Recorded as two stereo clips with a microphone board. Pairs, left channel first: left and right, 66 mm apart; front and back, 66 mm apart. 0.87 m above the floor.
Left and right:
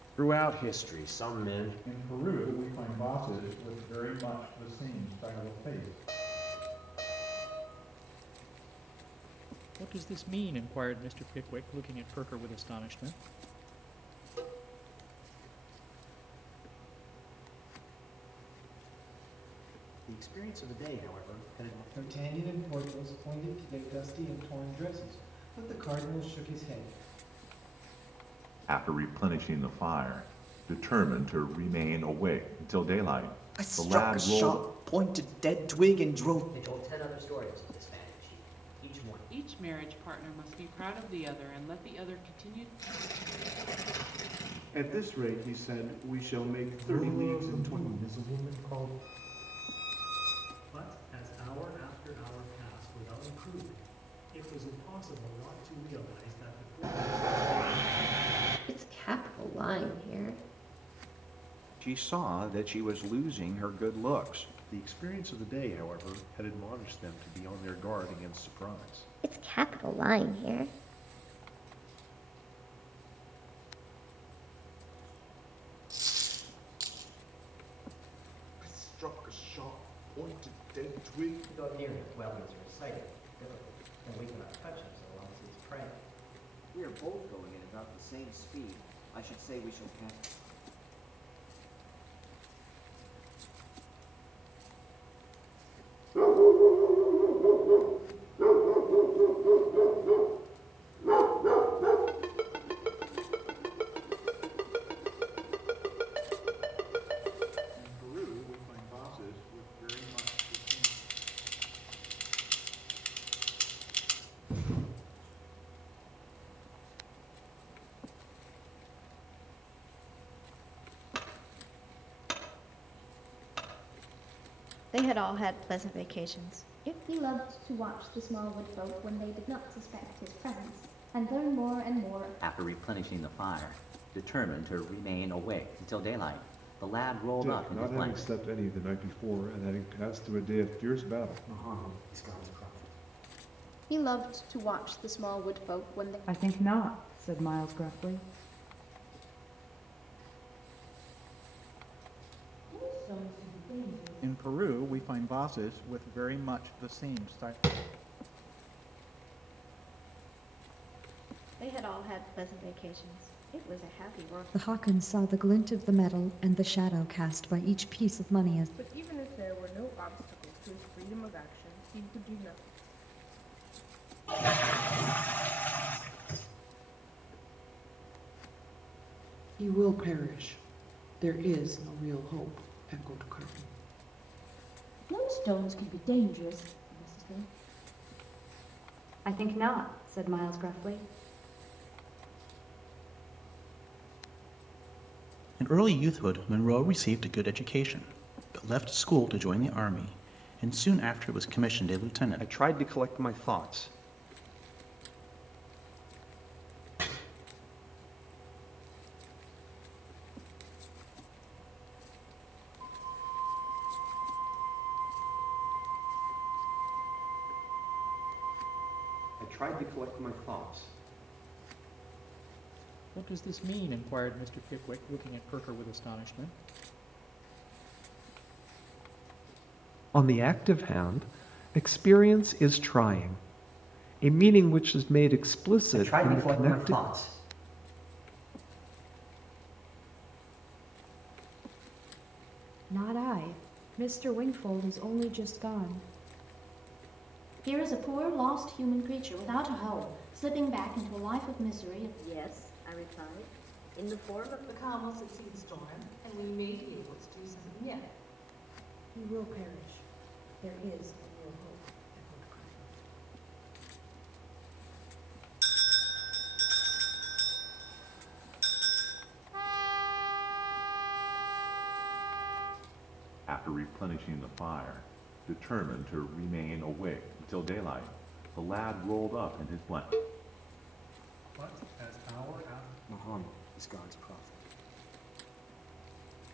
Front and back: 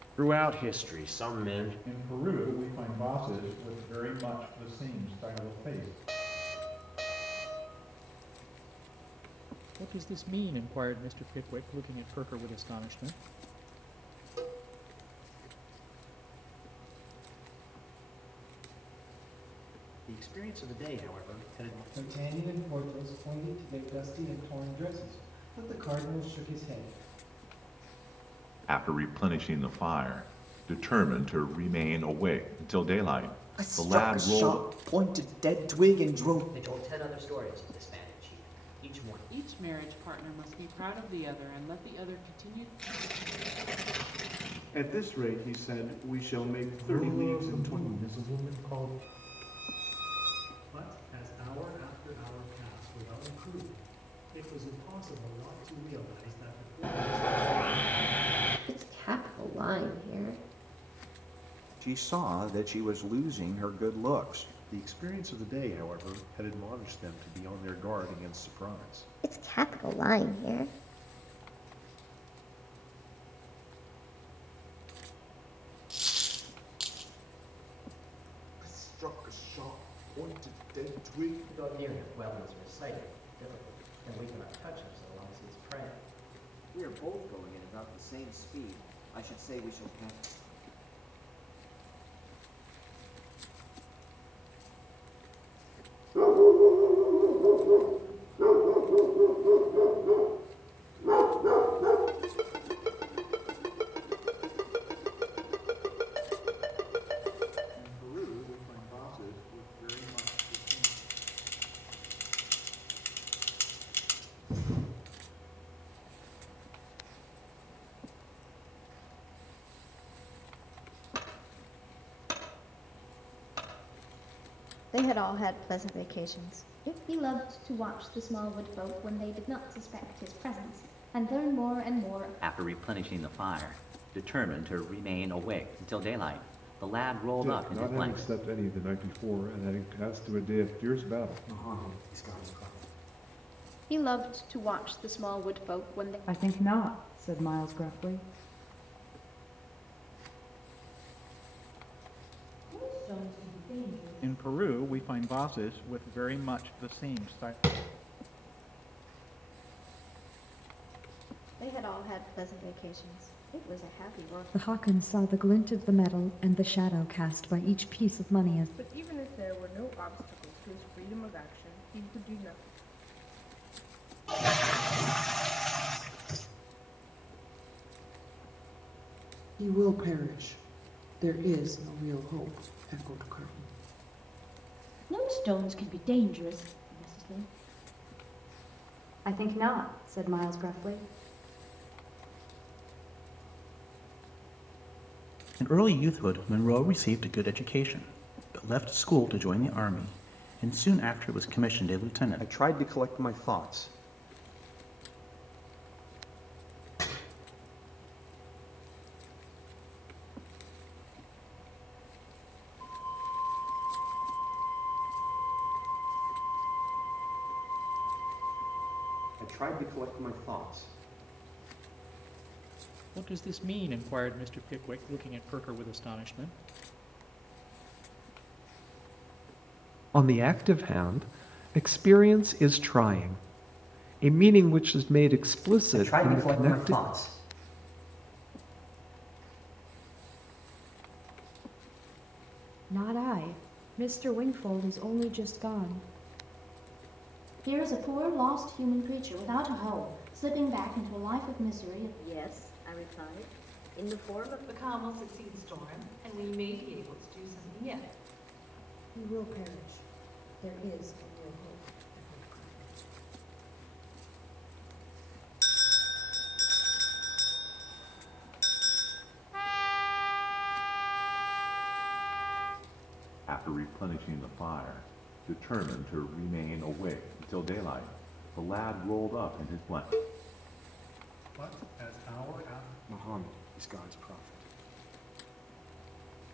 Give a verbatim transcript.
Throughout history, some men In Peru, we find vases with very much the same style of face. What does this mean? Inquired Mister Pickwick, looking at Perker with astonishment. The experience of the day, however, had... D'Artagnan and Porthos pointed to their dusty and torn dresses, but the cardinal shook his head. After replenishing the fire, determined to remain awake until daylight, I the lad rolled... sharp, pointed dead twig and drove... They told ten other stories of this bandit chief, each one. Each marriage partner must be proud of the other and let the other continue... At this rate, he said, we shall make thirty leagues in twenty... Is a woman called... But as hour after hour passed without improving, it was impossible not to realize that the... It's capital line here. She saw that she was losing her good looks. The experience of the day, however, had admonished them to be on their guard against surprise. It's capital line here. I struck a sharp, pointed dead twig. We got near him while he was reciting difficult, and we cannot touch him so long as he is praying. We are both going at about the same speed. I should say we shall pass. They had all had pleasant vacations. He loved to watch the small wood folk when they did not suspect his presence, and learn more and more. After replenishing the fire, determined to remain awake until daylight, the lad rolled Dick, up into not having slept any the night before, and having passed through a day of fierce battle. Uh-huh. He's got his club. He loved to watch the small wood folk when they... I think not, said Miles gruffly. In Peru, we find vases with very much the same style. They had all had pleasant vacations. It was a happy world. The Hawkins saw the glint of the metal and the shadow cast by each piece of money as... But even if there were no obstacles to his freedom of action, he could do nothing. He will perish. There is no real hope, echoed Curtin. No stones can be dangerous, Missus Lynn. I think not, said Miles gruffly. In early youthhood, Monroe received a good education, but left school to join the army, and soon after was commissioned a lieutenant. I tried to collect my thoughts. tried to collect my thoughts. What does this mean? Inquired Mister Pickwick, looking at Perker with astonishment. On the active hand, experience is trying, a meaning which is made explicit in the connected... thoughts. Not I. Mister Wingfold is only just gone. Here is a poor, lost human creature without a home, slipping back into a life of misery. Yes, I replied, in the form of the calm will succeed the storm, and we may be able to do something yet. He will perish. There is a real hope, echoed Carter. After replenishing the fire, determined to remain awake until daylight, the lad rolled up in his blanket. But as hour after Muhammad is God's prophet.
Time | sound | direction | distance
0.2 | a man speaking | 130° left | 0.8 m
1.9 | a man speaking | 120° left | 5 m
6.1 | an alarm | 95° left | 3.5 m
9.8 | a man speaking | straight behind | 0.8 m
14.4 | a cowbell | 140° right | 0.8 m
20.1 | a man speaking | 70° left | 2.5 m
21.9 | a man speaking | 170° right | 4 m
28.7 | a man speaking | 100° right | 1.2 m
33.6 | a man speaking | straight behind | 1.6 m
36.5 | a man speaking | 140° left | 4.5 m
39.3 | a woman speaking | 160° right | 1.6 m
42.8 | tearing paper | 80° left | 3 m
44.7 | a man speaking | 45° right | 3 m
46.8 | a man speaking | 125° right | 3 m
49.0 | a violin | 120° right | 9.5 m
50.7 | a man speaking | straight behind | 8.5 m
56.8 | sawing | 60° right | 1.4 m
58.7 | a woman speaking | 170° left | 1.8 m
61.8 | a man speaking | 155° right | 1.0 m
64.7 | a man speaking | 150° left | 1.1 m
69.2 | a woman speaking | 25° right | 0.7 m
75.9 | a dropped coin | 100° right | 1.8 m
78.6 | a man speaking | 160° right | 3 m
81.5 | a man speaking | 155° left | 7.5 m
86.7 | a man speaking | 35° left | 2 m
90.2 | a dropped coin | 160° right | 2 m
96.2 | a dog barking | 160° right | 3 m
102.1 | a ringtone | 150° right | 2.5 m
107.8 | a man speaking | 20° right | 10 m
109.9 | typing on a keyboard | 30° left | 0.8 m
114.4 | a thud | 155° right | 3.5 m
121.2 | a clunk | 170° right | 2.5 m
124.9 | a woman speaking | 5° right | 0.8 m
127.1 | a woman speaking | 95° right | 1.9 m
132.4 | a man speaking | 110° left | 1.2 m
137.4 | a man speaking | 165° right | 1.0 m
141.5 | a man speaking | 45° right | 7 m
143.9 | a woman speaking | 70° left | 1.4 m
146.3 | a woman speaking | 35° left | 1.1 m
152.7 | a woman speaking | 105° right | 5.5 m
154.2 | a man speaking | 60° right | 0.8 m
157.6 | tapping | 130° right | 2.5 m
161.6 | a woman speaking | 25° right | 1.6 m
164.5 | a woman speaking | straight ahead | 0.9 m
168.8 | a woman speaking | 45° left | 1.7 m
174.3 | a toilet flushing | 80° left | 0.7 m
179.6 | a woman speaking | 160° right | 1.7 m
185.1 | a woman speaking | 105° left | 2 m
189.2 | a woman speaking | 150° right | 2.0 m
195.6 | a man speaking | 10° left | 0.8 m
202.4 | a man speaking | 15° left | 0.9 m
207.0 | chopping | 35° right | 5.5 m
212.8 | a flute | 55° right | 3.5 m
219.4 | a man speaking | 145° right | 2.5 m
223.2 | a man speaking | 100° left | 1.1 m
230.1 | a man speaking | 135° left | 0.6 m
235.9 | a man speaking | 45° right | 4.5 m
242.9 | a woman speaking | 130° right | 1.0 m
247.7 | a woman speaking | 165° right | 2.5 m
252.2 | a woman speaking | 45° left | 2 m
254.7 | a woman speaking | 120° left | 6 m
259.1 | a woman speaking | 40° right | 3 m
265.6 | a bell | 40° right | 5.5 m
269.5 | a trumpet | 85° right | 0.7 m
273.5 | a man speaking | 5° left | 1.1 m
280.1 | a cowbell | 40° left | 0.6 m
281.6 | a man speaking | 55° right | 4.5 m
283.1 | a man speaking | 110° left | 1.4 m